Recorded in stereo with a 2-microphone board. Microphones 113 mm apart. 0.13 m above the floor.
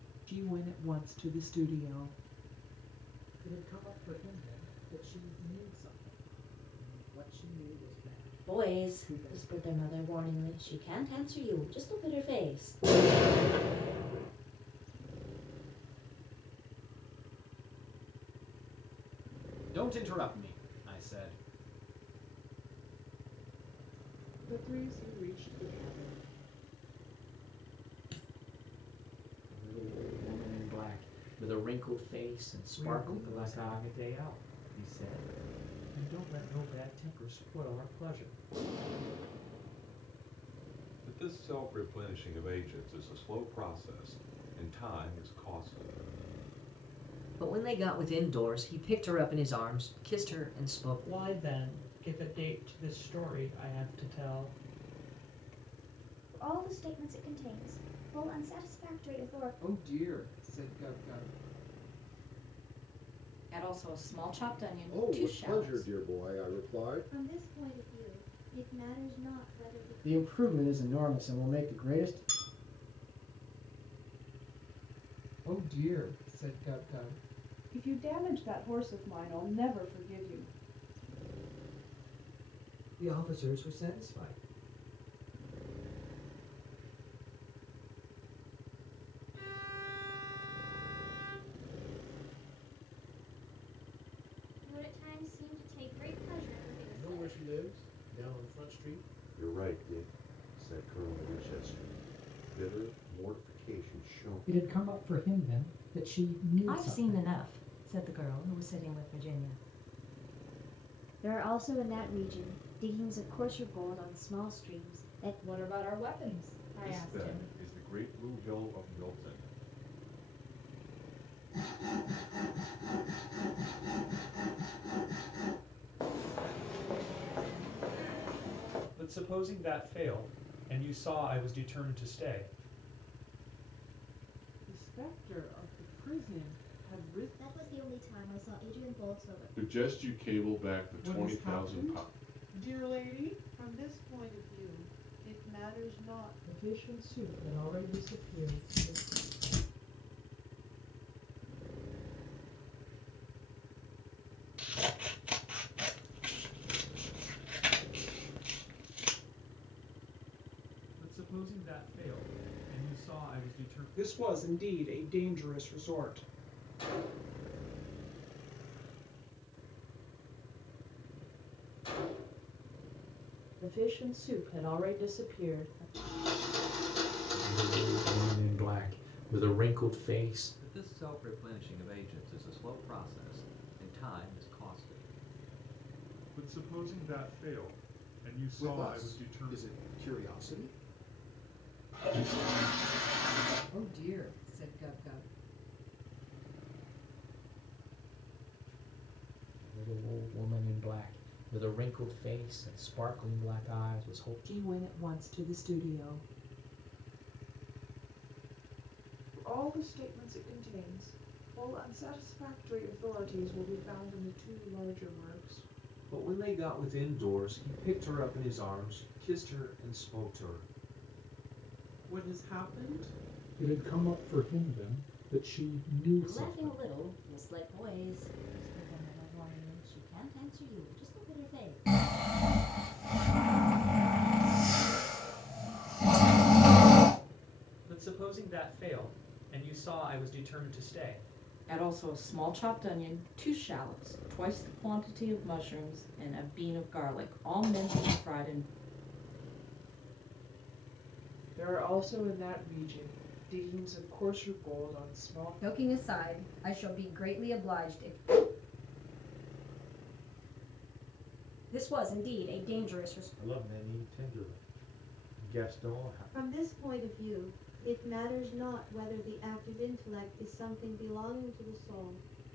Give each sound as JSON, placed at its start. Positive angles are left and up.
{"t": 0.3, "sound": "a woman speaking", "side_deg": -15, "distance_m": 1.1}
{"t": 3.4, "sound": "a man speaking", "side_deg": -25, "distance_m": 1.5}
{"t": 8.5, "sound": "a woman speaking", "side_deg": 45, "distance_m": 1.9}
{"t": 12.8, "sound": "an explosion", "side_deg": -35, "distance_m": 3.0}
{"t": 19.7, "sound": "a man speaking", "side_deg": -15, "distance_m": 1.2}
{"t": 24.4, "sound": "a woman speaking", "side_deg": 5, "distance_m": 2.0}
{"t": 28.1, "sound": "a dropped coin", "side_deg": -50, "distance_m": 0.8}
{"t": 29.5, "sound": "a man speaking", "side_deg": -15, "distance_m": 1.7}
{"t": 32.8, "sound": "a man speaking", "side_deg": 30, "distance_m": 1.9}
{"t": 38.5, "sound": "an explosion", "side_deg": -35, "distance_m": 0.8}
{"t": 41.0, "sound": "a man speaking", "side_deg": 0, "distance_m": 2.5}
{"t": 47.4, "sound": "a man speaking", "side_deg": -5, "distance_m": 1.2}
{"t": 51.0, "sound": "a woman speaking", "side_deg": -15, "distance_m": 3.0}
{"t": 56.3, "sound": "a woman speaking", "side_deg": -5, "distance_m": 2.5}
{"t": 59.6, "sound": "a woman speaking", "side_deg": 5, "distance_m": 1.6}
{"t": 63.5, "sound": "a woman speaking", "side_deg": 0, "distance_m": 1.9}
{"t": 64.9, "sound": "a man speaking", "side_deg": -35, "distance_m": 2.0}
{"t": 67.1, "sound": "a woman speaking", "side_deg": -40, "distance_m": 2.0}
{"t": 70.0, "sound": "a man speaking", "side_deg": -20, "distance_m": 1.0}
{"t": 72.3, "sound": "a bell", "side_deg": -30, "distance_m": 1.3}
{"t": 75.5, "sound": "a woman speaking", "side_deg": 50, "distance_m": 2.0}
{"t": 77.7, "sound": "a woman speaking", "side_deg": 5, "distance_m": 2.5}
{"t": 83.0, "sound": "a man speaking", "side_deg": -20, "distance_m": 2.5}
{"t": 89.3, "sound": "a violin", "side_deg": -30, "distance_m": 0.9}
{"t": 94.7, "sound": "a woman speaking", "side_deg": -25, "distance_m": 2.5}
{"t": 96.9, "sound": "a man speaking", "side_deg": -25, "distance_m": 3.0}
{"t": 99.4, "sound": "a man speaking", "side_deg": 50, "distance_m": 1.7}
{"t": 104.5, "sound": "a man speaking", "side_deg": 10, "distance_m": 2.5}
{"t": 106.7, "sound": "a woman speaking", "side_deg": 10, "distance_m": 1.1}
{"t": 111.2, "sound": "a woman speaking", "side_deg": 20, "distance_m": 1.6}
{"t": 115.4, "sound": "a woman speaking", "side_deg": 0, "distance_m": 3.0}
{"t": 116.8, "sound": "a man speaking", "side_deg": -25, "distance_m": 2.0}
{"t": 121.5, "sound": "sawing", "side_deg": 35, "distance_m": 1.7}
{"t": 126.0, "sound": "footsteps", "side_deg": 35, "distance_m": 0.9}
{"t": 129.0, "sound": "a man speaking", "side_deg": -5, "distance_m": 3.0}
{"t": 134.7, "sound": "a woman speaking", "side_deg": 20, "distance_m": 1.7}
{"t": 137.4, "sound": "a woman speaking", "side_deg": 35, "distance_m": 1.7}
{"t": 139.6, "sound": "a man speaking", "side_deg": -10, "distance_m": 2.5}
{"t": 141.0, "sound": "a woman speaking", "side_deg": 15, "distance_m": 2.0}
{"t": 143.6, "sound": "a woman speaking", "side_deg": 0, "distance_m": 3.0}
{"t": 146.5, "sound": "a woman speaking", "side_deg": 50, "distance_m": 2.0}
{"t": 147.9, "sound": "tearing paper", "side_deg": 35, "distance_m": 0.9}
{"t": 154.6, "sound": "scissors", "side_deg": -10, "distance_m": 0.5}
{"t": 161.0, "sound": "a man speaking", "side_deg": 15, "distance_m": 1.2}
{"t": 164.0, "sound": "a woman speaking", "side_deg": 10, "distance_m": 2.0}
{"t": 166.8, "sound": "a gunshot", "side_deg": 50, "distance_m": 1.8}
{"t": 173.6, "sound": "a woman speaking", "side_deg": -25, "distance_m": 2.5}
{"t": 175.9, "sound": "a blender", "side_deg": 0, "distance_m": 2.0}
{"t": 177.3, "sound": "a man speaking", "side_deg": -30, "distance_m": 1.4}
{"t": 180.6, "sound": "a man speaking", "side_deg": -10, "distance_m": 1.1}
{"t": 186.3, "sound": "a man speaking", "side_deg": -20, "distance_m": 1.2}
{"t": 188.6, "sound": "a man speaking", "side_deg": -30, "distance_m": 2.5}
{"t": 191.9, "sound": "a toilet flushing", "side_deg": -25, "distance_m": 1.7}
{"t": 193.7, "sound": "a woman speaking", "side_deg": 5, "distance_m": 2.5}
{"t": 199.6, "sound": "a man speaking", "side_deg": -40, "distance_m": 1.5}
{"t": 204.4, "sound": "a woman speaking", "side_deg": -25, "distance_m": 1.3}
{"t": 209.4, "sound": "a woman speaking", "side_deg": -15, "distance_m": 1.3}
{"t": 216.1, "sound": "a man speaking", "side_deg": -25, "distance_m": 1.9}
{"t": 222.1, "sound": "a woman speaking", "side_deg": -20, "distance_m": 2.0}
{"t": 223.6, "sound": "a man speaking", "side_deg": 10, "distance_m": 1.9}
{"t": 226.2, "sound": "a woman speaking", "side_deg": 25, "distance_m": 1.3}
{"t": 227.7, "sound": "a woman speaking", "side_deg": -35, "distance_m": 1.8}
{"t": 231.9, "sound": "snoring", "side_deg": 0, "distance_m": 1.6}
{"t": 237.9, "sound": "a man speaking", "side_deg": 15, "distance_m": 2.0}
{"t": 241.7, "sound": "a woman speaking", "side_deg": 10, "distance_m": 1.7}
{"t": 247.6, "sound": "writing", "side_deg": 45, "distance_m": 1.4}
{"t": 251.6, "sound": "a woman speaking", "side_deg": -25, "distance_m": 2.5}
{"t": 255.6, "sound": "a woman speaking", "side_deg": 15, "distance_m": 1.4}
{"t": 258.3, "sound": "a whoosh", "side_deg": 20, "distance_m": 1.0}
{"t": 261.7, "sound": "a woman speaking", "side_deg": 20, "distance_m": 1.3}
{"t": 263.4, "sound": "a man speaking", "side_deg": -30, "distance_m": 3.0}
{"t": 266.3, "sound": "a woman speaking", "side_deg": -25, "distance_m": 3.0}